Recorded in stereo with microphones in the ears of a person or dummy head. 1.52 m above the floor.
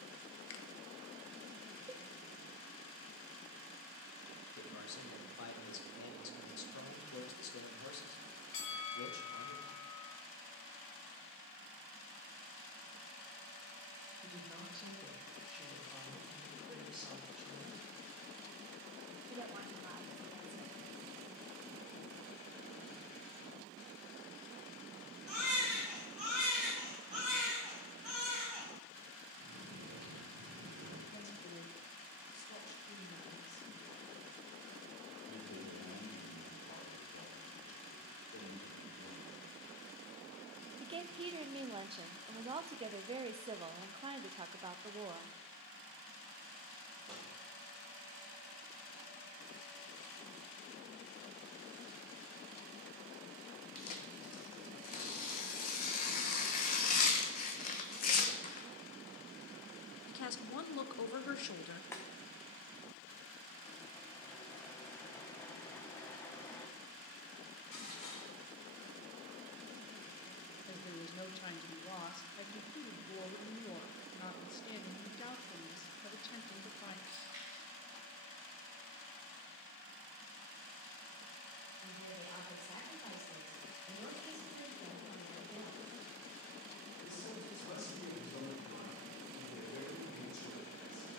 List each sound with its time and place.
0.5 s a finger snap: 70° left (ahead or behind), 0.8 m
1.9 s a cowbell: 15° right (ahead or behind), 0.6 m
4.5 s a man speaking: 85° left, 1.7 m
8.5 s a bell: 70° left (ahead or behind), 1.2 m
14.2 s a woman speaking: centre (ahead or behind), 3 m
19.3 s a woman speaking: 25° right (ahead or behind), 2.0 m
25.3 s a baby crying: centre (ahead or behind), 5.5 m
29.4 s snoring: 45° right (ahead or behind), 1.8 m
31.1 s a woman speaking: 50° left (ahead or behind), 2.5 m
35.3 s a man speaking: 65° left (ahead or behind), 4 m
40.8 s a woman speaking: 20° right (ahead or behind), 0.5 m
47.1 s a microwave: 5° left (ahead or behind), 4 m
53.8 s tearing paper: 40° left (ahead or behind), 1.1 m
60.1 s a woman speaking: 75° left (ahead or behind), 0.7 m
61.9 s boiling: 15° left (ahead or behind), 1.2 m
67.7 s dishes clattering: 55° left (ahead or behind), 5 m
70.7 s a woman speaking: 25° left (ahead or behind), 0.9 m
77.1 s chewing: 15° right (ahead or behind), 4.5 m
81.8 s a woman speaking: 25° left (ahead or behind), 5.5 m
87.0 s a man speaking: 55° left (ahead or behind), 4.5 m